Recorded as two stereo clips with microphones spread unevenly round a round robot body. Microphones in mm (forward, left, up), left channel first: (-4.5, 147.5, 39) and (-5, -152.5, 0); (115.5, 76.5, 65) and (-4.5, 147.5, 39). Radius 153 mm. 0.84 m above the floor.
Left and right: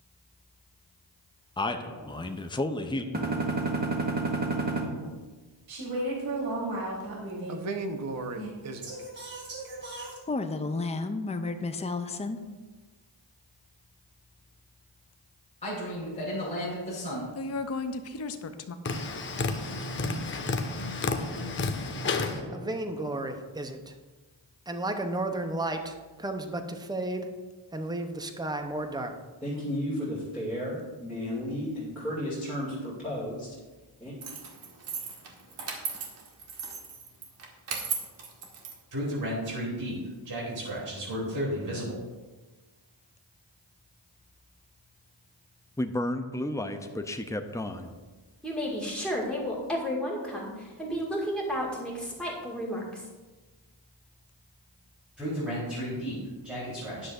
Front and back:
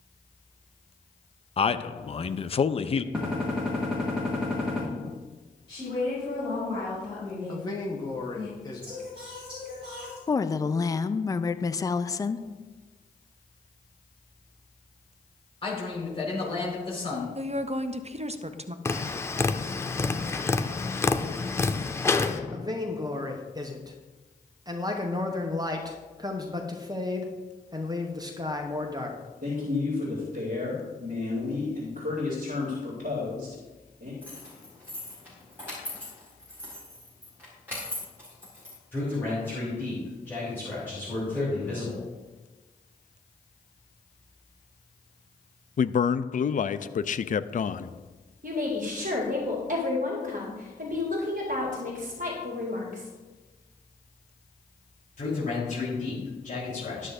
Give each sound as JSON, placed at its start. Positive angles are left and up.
{"t": 1.6, "sound": "a man speaking", "azimuth_deg": 15, "distance_m": 0.7}
{"t": 3.1, "sound": "a gunshot", "azimuth_deg": -135, "distance_m": 1.3}
{"t": 5.7, "sound": "a woman speaking", "azimuth_deg": -100, "distance_m": 4.0}
{"t": 7.5, "sound": "a man speaking", "azimuth_deg": -100, "distance_m": 1.1}
{"t": 8.8, "sound": "singing", "azimuth_deg": -145, "distance_m": 2.5}
{"t": 10.3, "sound": "a woman speaking", "azimuth_deg": 30, "distance_m": 0.6}
{"t": 15.6, "sound": "a man speaking", "azimuth_deg": 20, "distance_m": 5.0}
{"t": 17.4, "sound": "a woman speaking", "azimuth_deg": 130, "distance_m": 0.7}
{"t": 18.9, "sound": "tapping", "azimuth_deg": 40, "distance_m": 0.9}
{"t": 22.5, "sound": "a man speaking", "azimuth_deg": -160, "distance_m": 0.8}
{"t": 29.4, "sound": "a man speaking", "azimuth_deg": -175, "distance_m": 2.5}
{"t": 34.2, "sound": "keys jangling", "azimuth_deg": -130, "distance_m": 1.7}
{"t": 38.9, "sound": "a man speaking", "azimuth_deg": -115, "distance_m": 3.5}
{"t": 45.8, "sound": "a man speaking", "azimuth_deg": 5, "distance_m": 0.6}
{"t": 48.4, "sound": "a woman speaking", "azimuth_deg": 180, "distance_m": 2.0}
{"t": 55.2, "sound": "a man speaking", "azimuth_deg": -5, "distance_m": 4.0}